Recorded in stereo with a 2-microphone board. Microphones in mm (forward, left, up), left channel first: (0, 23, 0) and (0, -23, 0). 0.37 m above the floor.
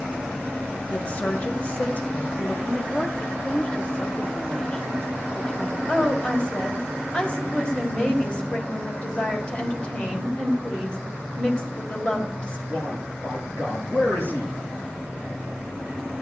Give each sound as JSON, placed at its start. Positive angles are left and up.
{"t": 0.9, "sound": "a woman speaking", "side_deg": 30, "distance_m": 1.6}
{"t": 2.6, "sound": "a woman speaking", "side_deg": 20, "distance_m": 0.9}
{"t": 5.9, "sound": "a woman speaking", "side_deg": 25, "distance_m": 1.8}
{"t": 12.7, "sound": "a man speaking", "side_deg": 50, "distance_m": 7.5}